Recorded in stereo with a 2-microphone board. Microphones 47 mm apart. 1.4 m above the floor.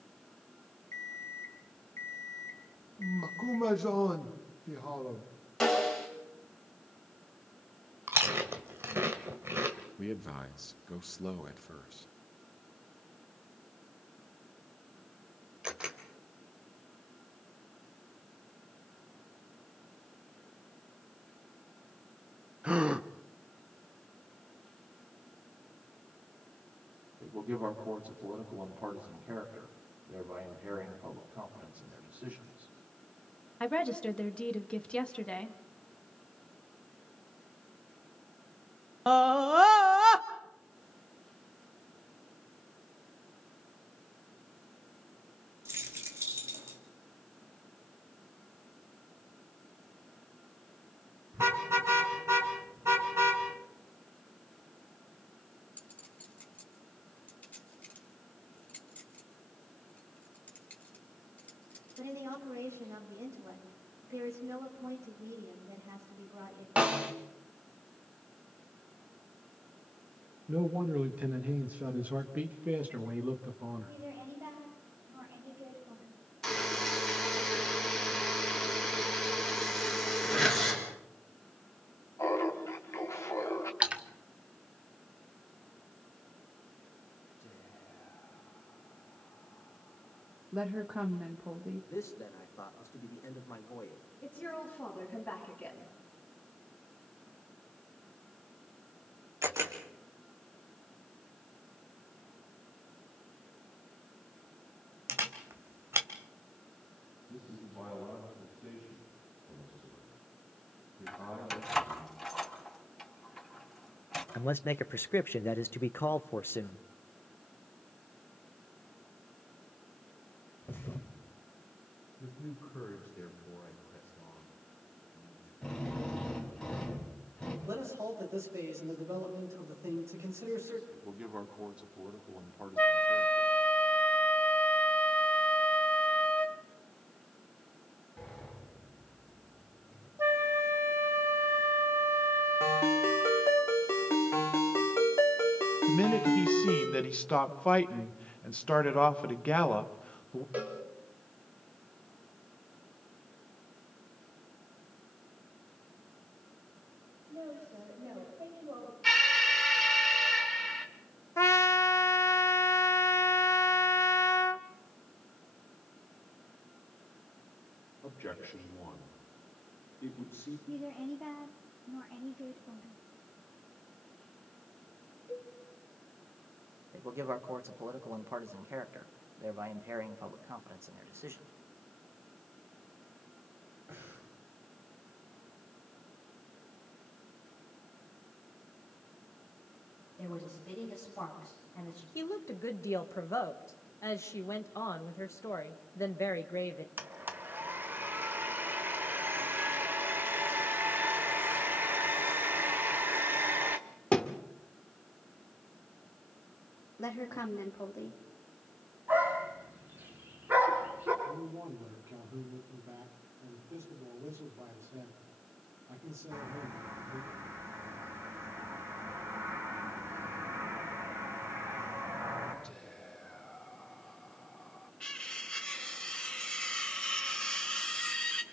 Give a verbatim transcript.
محكومة جون في Hollow. We advise, go slow at first. It will give our courts a political and partisan character, thereby impairing public confidence in their decisions. I registered their deed of gift yesterday. Oh! But in the operation of the intellect, there is no appointed medium that has to be brought in. No wonder Lieutenant Haynes felt his heart beat faster when he looked upon her. Neither any bad nor any good woman. No fire. Let her come then, Poldy. This then I thought was to be the end of my voyage. It's your old father come back again. This is the biological station. I must make a prescription that is to be called for soon. With new courage, therefore, I press on. Let us halt at this phase in the development of the thing to consider certain... We'll give our courts a political and partisan character. The minute he seen that he stopped fighting and started off at a gallop, Objection one. It would seem neither any bad nor any good woman. It will give our courts a political and partisan character, thereby impairing public confidence in their decisions. There was a spitting of sparks, and the he looked a good deal provoked as she went on with her story, then very grave it. Let her come then, Poldy. No one let her Calhoun looking back, and the Piscador whistles by his head. I can settle him.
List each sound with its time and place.
0.9 s an alarm clock: 80° left, 3.5 m
3.0 s a man speaking: 10° left (ahead or behind), 2 m
5.6 s a snare drum: 15° left (ahead or behind), 8.5 m
8.1 s chewing: 60° right (ahead or behind), 1.9 m
10.0 s a man speaking: centre (ahead or behind), 1.1 m
15.6 s a camera shutter: 25° right (ahead or behind), 3 m
22.6 s a gasp: 25° right (ahead or behind), 1.0 m
27.2 s a man speaking: 45° right (ahead or behind), 3 m
33.6 s a woman speaking: 20° left (ahead or behind), 2 m
39.1 s a scream: 10° right (ahead or behind), 0.9 m
45.6 s keys jangling: 60° right (ahead or behind), 2.5 m
51.3 s a car horn: 70° right (ahead or behind), 7.5 m
55.8 s a clink: 25° left (ahead or behind), 3.5 m
62.0 s a woman speaking: 90° right, 9 m
66.8 s a snare drum: 20° right (ahead or behind), 3.5 m
70.5 s a man speaking: 40° right (ahead or behind), 1.6 m
73.9 s a woman speaking: 55° right (ahead or behind), 7.5 m
76.4 s a buzzer: 15° left (ahead or behind), 5.5 m
82.2 s laughter: 90° left, 3.5 m
83.8 s a splash: 25° right (ahead or behind), 1.2 m
87.4 s whispering: 65° left (ahead or behind), 2.5 m
90.5 s a woman speaking: 25° right (ahead or behind), 1.5 m
91.9 s a man speaking: 80° left, 2.5 m
94.2 s a woman speaking: 30° left (ahead or behind), 9.5 m
99.4 s a camera shutter: 80° right, 4.5 m
105.1 s a camera shutter: 60° right (ahead or behind), 2 m
107.3 s a man speaking: 10° right (ahead or behind), 9 m
111.1 s keys jangling: 5° right (ahead or behind), 5 m
114.3 s a man speaking: 50° left (ahead or behind), 0.7 m
120.6 s a thud: 45° left (ahead or behind), 2.5 m
122.2 s a man speaking: 40° left (ahead or behind), 4 m
125.6 s a drill: 20° left (ahead or behind), 6.5 m
127.7 s a man speaking: 75° right (ahead or behind), 8 m
130.9 s a man speaking: 25° right (ahead or behind), 3 m
132.8 s a flute: 35° left (ahead or behind), 1.0 m
138.2 s a sliding door: 15° left (ahead or behind), 5.5 m
140.2 s a flute: 65° right (ahead or behind), 1.9 m
142.6 s a ringtone: 65° left (ahead or behind), 3 m
145.9 s a man speaking: 25° left (ahead or behind), 1.8 m
150.5 s a cowbell: 30° right (ahead or behind), 5 m
157.3 s a woman speaking: 75° right (ahead or behind), 7.5 m
159.0 s an alarm: 10° left (ahead or behind), 2.5 m
161.4 s a trumpet: 70° left (ahead or behind), 0.9 m
168.0 s a man speaking: 55° left (ahead or behind), 4 m
170.7 s a woman speaking: 5° right (ahead or behind), 2 m
175.3 s a cowbell: 70° right (ahead or behind), 6 m
176.9 s a man speaking: 65° right (ahead or behind), 1.6 m
183.9 s breathing: 55° right (ahead or behind), 6 m
190.2 s a woman speaking: 20° left (ahead or behind), 6.5 m
192.2 s a woman speaking: 80° left, 1.7 m
197.0 s a blender: 40° right (ahead or behind), 1.1 m
204.1 s a thud: 20° left (ahead or behind), 2 m
207.0 s a woman speaking: 80° left, 2.5 m
209.1 s a dog barking: 40° right (ahead or behind), 7.5 m
211.2 s a man speaking: 80° right, 3.5 m
216.3 s a bird: 80° right, 7.5 m
222.6 s whispering: 15° left (ahead or behind), 4.5 m
225.0 s cutlery clinking: 15° left (ahead or behind), 3.5 m